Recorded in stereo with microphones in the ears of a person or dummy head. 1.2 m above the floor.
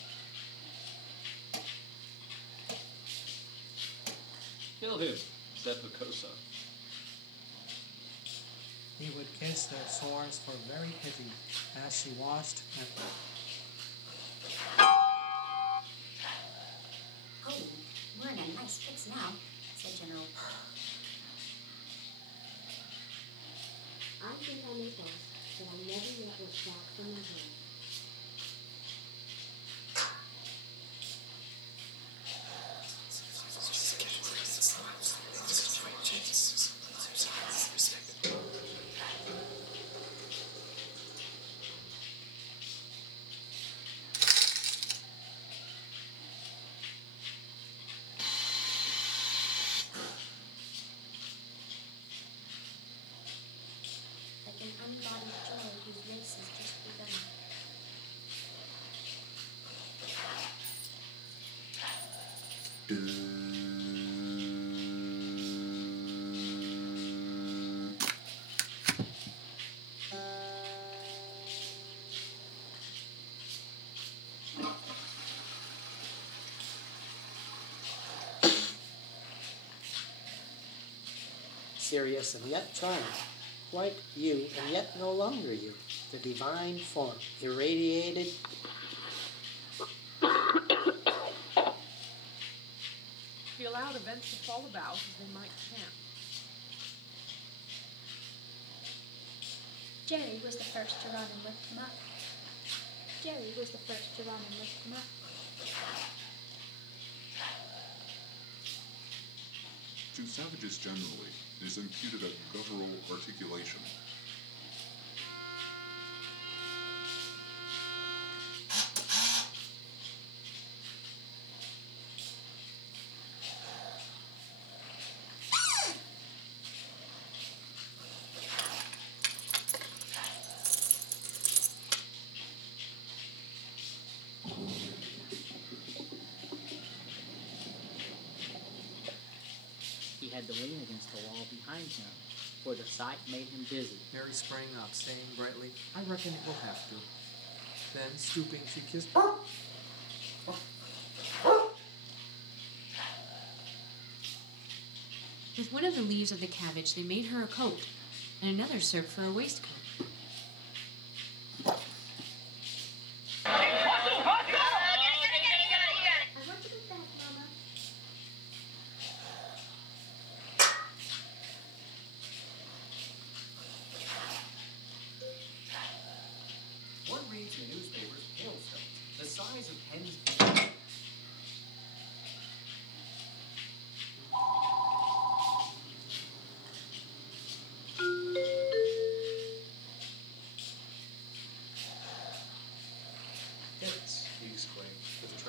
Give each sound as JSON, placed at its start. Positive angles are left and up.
{"t": 1.5, "sound": "an alarm", "side_deg": -80, "distance_m": 4.5}
{"t": 4.8, "sound": "a man speaking", "side_deg": -25, "distance_m": 2.0}
{"t": 9.0, "sound": "a man speaking", "side_deg": 50, "distance_m": 0.9}
{"t": 13.0, "sound": "a gunshot", "side_deg": -65, "distance_m": 5.0}
{"t": 14.8, "sound": "a piano", "side_deg": 40, "distance_m": 0.6}
{"t": 17.4, "sound": "a woman speaking", "side_deg": -75, "distance_m": 4.0}
{"t": 20.3, "sound": "breathing", "side_deg": -65, "distance_m": 3.0}
{"t": 24.2, "sound": "a woman speaking", "side_deg": -65, "distance_m": 3.5}
{"t": 29.9, "sound": "a clap", "side_deg": -90, "distance_m": 6.0}
{"t": 32.9, "sound": "whispering", "side_deg": -65, "distance_m": 3.5}
{"t": 38.2, "sound": "a sliding door", "side_deg": -50, "distance_m": 4.0}
{"t": 44.1, "sound": "crushing", "side_deg": -50, "distance_m": 2.0}
{"t": 48.2, "sound": "sawing", "side_deg": 0, "distance_m": 2.5}
{"t": 49.9, "sound": "a gunshot", "side_deg": -75, "distance_m": 4.5}
{"t": 54.5, "sound": "a woman speaking", "side_deg": -60, "distance_m": 3.5}
{"t": 60.6, "sound": "a dropped coin", "side_deg": -75, "distance_m": 6.5}
{"t": 62.9, "sound": "singing", "side_deg": -65, "distance_m": 3.5}
{"t": 68.0, "sound": "tearing paper", "side_deg": -50, "distance_m": 0.6}
{"t": 70.1, "sound": "a guitar", "side_deg": -65, "distance_m": 6.0}
{"t": 74.5, "sound": "a toilet flushing", "side_deg": -60, "distance_m": 3.0}
{"t": 78.4, "sound": "a snare drum", "side_deg": 15, "distance_m": 2.0}
{"t": 81.8, "sound": "a man speaking", "side_deg": 20, "distance_m": 1.0}
{"t": 88.4, "sound": "a cough", "side_deg": 25, "distance_m": 0.7}
{"t": 93.6, "sound": "a woman speaking", "side_deg": -10, "distance_m": 1.5}
{"t": 100.1, "sound": "a woman speaking", "side_deg": -45, "distance_m": 2.5}
{"t": 103.2, "sound": "a woman speaking", "side_deg": -45, "distance_m": 1.4}
{"t": 110.1, "sound": "a man speaking", "side_deg": -60, "distance_m": 2.0}
{"t": 115.2, "sound": "a violin", "side_deg": -45, "distance_m": 0.9}
{"t": 118.7, "sound": "a camera shutter", "side_deg": -80, "distance_m": 4.0}
{"t": 125.5, "sound": "a cupboard door", "side_deg": 15, "distance_m": 1.3}
{"t": 128.6, "sound": "keys jangling", "side_deg": -60, "distance_m": 1.0}
{"t": 134.4, "sound": "a splash", "side_deg": -30, "distance_m": 0.6}
{"t": 140.2, "sound": "a man speaking", "side_deg": -10, "distance_m": 0.6}
{"t": 144.1, "sound": "a man speaking", "side_deg": -70, "distance_m": 1.0}
{"t": 149.2, "sound": "a dog barking", "side_deg": -55, "distance_m": 2.5}
{"t": 155.6, "sound": "a woman speaking", "side_deg": -75, "distance_m": 1.3}
{"t": 160.0, "sound": "a thud", "side_deg": -70, "distance_m": 3.5}
{"t": 163.4, "sound": "a shout", "side_deg": -10, "distance_m": 1.3}
{"t": 166.3, "sound": "a woman speaking", "side_deg": -75, "distance_m": 2.0}
{"t": 170.6, "sound": "a clap", "side_deg": -65, "distance_m": 2.5}
{"t": 175.2, "sound": "a cowbell", "side_deg": -70, "distance_m": 6.5}
{"t": 177.0, "sound": "a man speaking", "side_deg": -90, "distance_m": 6.0}
{"t": 180.3, "sound": "a door slam", "side_deg": -50, "distance_m": 2.5}
{"t": 184.2, "sound": "a phone ringing", "side_deg": -75, "distance_m": 3.0}
{"t": 188.0, "sound": "a doorbell", "side_deg": 0, "distance_m": 3.0}
{"t": 193.8, "sound": "a man speaking", "side_deg": -75, "distance_m": 5.0}